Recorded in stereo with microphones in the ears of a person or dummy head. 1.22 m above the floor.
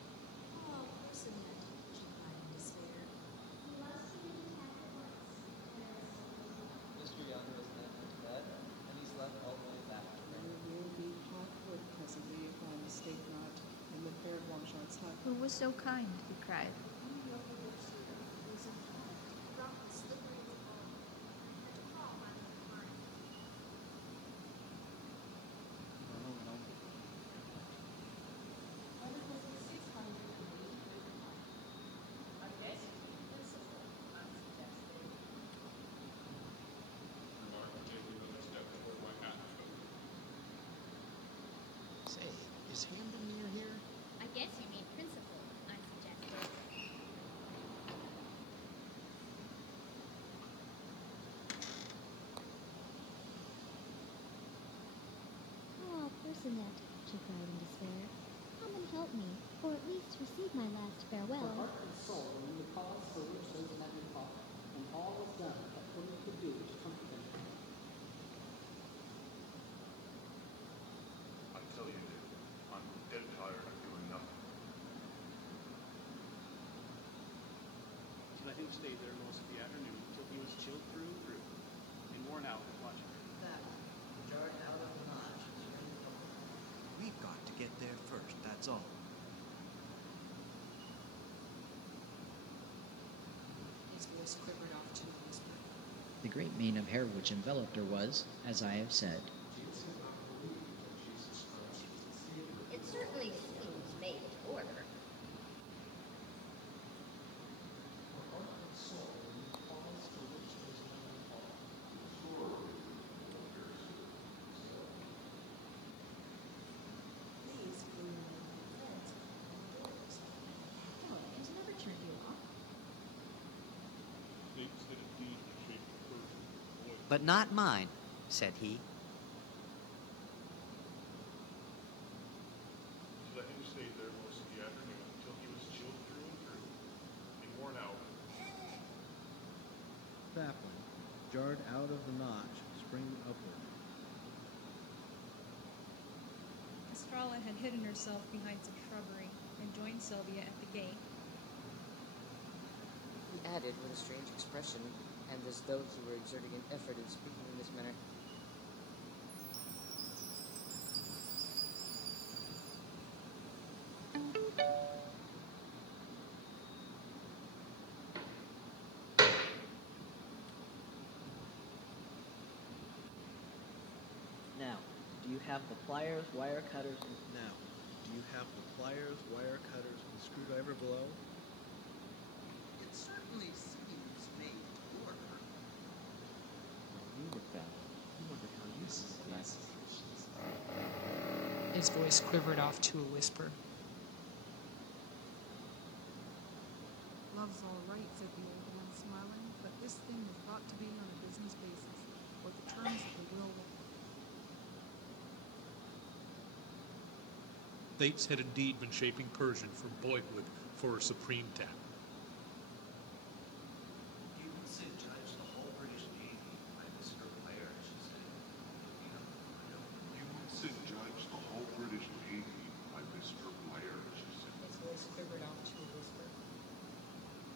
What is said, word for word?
Oh, poor Samantha, she cried in despair. He loves to read the cat at once. Mister Younger was then in bed, and he slept all the way back to bed. There will be hot work presently if I mistake not, in the fair Blanchard's hut. Who was so kind? He cried. He overlooks here. He was in fact rock and slippery with all. Had to crawl out of the climb. No, no, no. When it was the six hundred and eighty-third time, I guess it's invincible, unsuggested. Remark taking another step toward my hat. Say, is Hamden near here? I guess you mean principal, I suggested. Oh, poor Sinette, she cried in despair. Come and help me, or at least receive my last farewell. Her heart and soul were in the cause for which those men had fought, and all was done that women could do to comfort them. I tell you, Dick, I'm dead tired of doing nothing. She let him stay there most of the afternoon till he was chilled through and through and worn out with watching her. That, jarred out of the notch, is really over. We've got to get there first, that's all. His voice quivered off to a whisper. The great mane of hair which enveloped her was, as I have said, it certainly seems made to order. Please, Blue, friends, doors. No, it has never turned you off. Thinks that it needs to shape the person. But not mine, said he. Let him stay there most of the afternoon until he was chilled through and through and worn out. Sapling, jarred out of the notch, springing upward. Estralla had hidden herself behind some shrubbery and joined Sylvia at the gate. He added with a strange expression, and as though he were exerting an effort in speaking in this manner, Now, do you have the pliers, wire cutters, and... Now, do you have the pliers, wire cutters, and screwdriver below? It certainly seems made to order. Well, you look back. I wonder how you see the glasses. His voice quivered off to a whisper. Love's all right, said the old man, smiling, but this thing has got to be on a business basis, or the terms of the will will... Thebes had indeed been shaping Persian from boyhood for her supreme task. You would say judge the whole British Navy by Mister Blair, she said. You would say judge the whole British Navy by Mister Blair, she said. His voice quivered out to a whisper.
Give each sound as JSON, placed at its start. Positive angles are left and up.
{"t": 0.5, "sound": "a woman speaking", "side_deg": 65, "distance_m": 4.0}
{"t": 3.6, "sound": "a woman speaking", "side_deg": -5, "distance_m": 9.0}
{"t": 6.9, "sound": "a man speaking", "side_deg": 25, "distance_m": 6.5}
{"t": 10.3, "sound": "a woman speaking", "side_deg": -25, "distance_m": 2.0}
{"t": 15.2, "sound": "a woman speaking", "side_deg": 70, "distance_m": 0.9}
{"t": 16.8, "sound": "a woman speaking", "side_deg": 50, "distance_m": 2.5}
{"t": 19.5, "sound": "a woman speaking", "side_deg": -80, "distance_m": 4.5}
{"t": 26.1, "sound": "a man speaking", "side_deg": 20, "distance_m": 2.0}
{"t": 29.0, "sound": "a woman speaking", "side_deg": 20, "distance_m": 7.0}
{"t": 32.4, "sound": "a woman speaking", "side_deg": -15, "distance_m": 6.0}
{"t": 37.4, "sound": "a man speaking", "side_deg": 70, "distance_m": 7.0}
{"t": 42.1, "sound": "a man speaking", "side_deg": -20, "distance_m": 1.0}
{"t": 44.2, "sound": "a woman speaking", "side_deg": 40, "distance_m": 1.6}
{"t": 46.2, "sound": "a sliding door", "side_deg": 10, "distance_m": 4.5}
{"t": 51.5, "sound": "a cupboard door", "side_deg": 60, "distance_m": 0.9}
{"t": 55.8, "sound": "a woman speaking", "side_deg": 25, "distance_m": 0.6}
{"t": 61.4, "sound": "a man speaking", "side_deg": 30, "distance_m": 4.0}
{"t": 67.3, "sound": "a thud", "side_deg": -65, "distance_m": 9.0}
{"t": 71.5, "sound": "a man speaking", "side_deg": 15, "distance_m": 5.5}
{"t": 78.4, "sound": "a man speaking", "side_deg": 15, "distance_m": 3.5}
{"t": 83.4, "sound": "a man speaking", "side_deg": 85, "distance_m": 5.5}
{"t": 86.9, "sound": "a man speaking", "side_deg": -85, "distance_m": 0.9}
{"t": 93.9, "sound": "a woman speaking", "side_deg": -70, "distance_m": 3.0}
{"t": 96.2, "sound": "a man speaking", "side_deg": -45, "distance_m": 0.7}
{"t": 99.5, "sound": "a man speaking", "side_deg": 40, "distance_m": 9.0}
{"t": 102.7, "sound": "a woman speaking", "side_deg": -5, "distance_m": 6.5}
{"t": 108.1, "sound": "a man speaking", "side_deg": 35, "distance_m": 5.5}
{"t": 111.9, "sound": "a man speaking", "side_deg": 70, "distance_m": 9.5}
{"t": 117.5, "sound": "a woman speaking", "side_deg": -50, "distance_m": 5.5}
{"t": 121.0, "sound": "a woman speaking", "side_deg": -65, "distance_m": 1.6}
{"t": 124.5, "sound": "a man speaking", "side_deg": 30, "distance_m": 1.4}
{"t": 127.1, "sound": "a man speaking", "side_deg": 85, "distance_m": 0.5}
{"t": 133.2, "sound": "a man speaking", "side_deg": 10, "distance_m": 4.5}
{"t": 138.3, "sound": "a squeak", "side_deg": -20, "distance_m": 6.0}
{"t": 140.3, "sound": "a man speaking", "side_deg": 55, "distance_m": 0.7}
{"t": 146.9, "sound": "a woman speaking", "side_deg": 45, "distance_m": 1.3}
{"t": 153.3, "sound": "a man speaking", "side_deg": 20, "distance_m": 0.9}
{"t": 159.3, "sound": "a chime", "side_deg": -60, "distance_m": 3.0}
{"t": 164.1, "sound": "a ringtone", "side_deg": -40, "distance_m": 0.6}
{"t": 168.2, "sound": "a door slam", "side_deg": -15, "distance_m": 2.5}
{"t": 174.5, "sound": "a man speaking", "side_deg": 5, "distance_m": 1.5}
{"t": 177.3, "sound": "a man speaking", "side_deg": 55, "distance_m": 0.8}
{"t": 182.8, "sound": "a woman speaking", "side_deg": 75, "distance_m": 2.5}
{"t": 186.9, "sound": "a man speaking", "side_deg": -5, "distance_m": 1.1}
{"t": 188.8, "sound": "a man speaking", "side_deg": -15, "distance_m": 6.5}
{"t": 190.3, "sound": "a drill", "side_deg": 15, "distance_m": 3.0}
{"t": 191.7, "sound": "a woman speaking", "side_deg": 85, "distance_m": 0.7}
{"t": 197.3, "sound": "a woman speaking", "side_deg": -75, "distance_m": 0.7}
{"t": 202.7, "sound": "a sneeze", "side_deg": 40, "distance_m": 3.5}
{"t": 208.0, "sound": "a man speaking", "side_deg": -80, "distance_m": 0.8}
{"t": 214.3, "sound": "a man speaking", "side_deg": 90, "distance_m": 6.5}
{"t": 220.1, "sound": "a man speaking", "side_deg": -15, "distance_m": 8.5}
{"t": 224.6, "sound": "a woman speaking", "side_deg": 10, "distance_m": 4.0}